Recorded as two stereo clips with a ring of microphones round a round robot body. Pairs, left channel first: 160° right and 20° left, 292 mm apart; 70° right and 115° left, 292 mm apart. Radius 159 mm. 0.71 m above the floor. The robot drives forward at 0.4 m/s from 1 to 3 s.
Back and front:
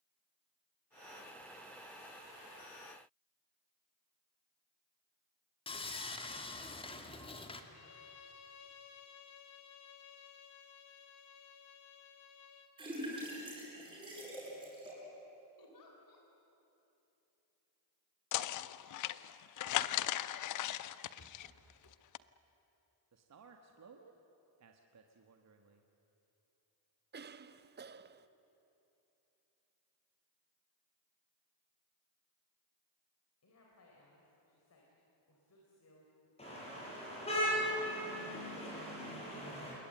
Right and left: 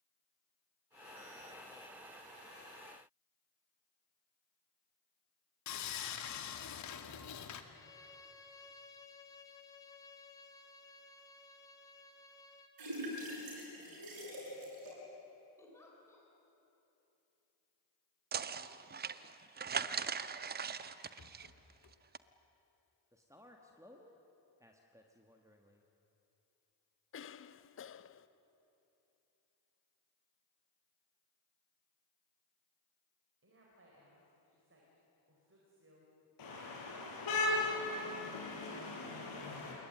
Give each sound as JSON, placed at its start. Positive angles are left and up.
{"t": 5.7, "sound": "sawing", "azimuth_deg": -85, "distance_m": 1.9}
{"t": 7.7, "sound": "a violin", "azimuth_deg": -145, "distance_m": 2.0}
{"t": 12.8, "sound": "a splash", "azimuth_deg": 100, "distance_m": 8.0}
{"t": 15.6, "sound": "a giggle", "azimuth_deg": -150, "distance_m": 4.0}
{"t": 18.3, "sound": "knocking", "azimuth_deg": 175, "distance_m": 0.6}
{"t": 21.2, "sound": "a rattle", "azimuth_deg": -110, "distance_m": 2.0}
{"t": 23.1, "sound": "a man speaking", "azimuth_deg": 35, "distance_m": 1.5}
{"t": 27.1, "sound": "a cough", "azimuth_deg": -30, "distance_m": 0.9}
{"t": 33.4, "sound": "a woman speaking", "azimuth_deg": 160, "distance_m": 4.5}
{"t": 36.4, "sound": "a car horn", "azimuth_deg": -85, "distance_m": 7.5}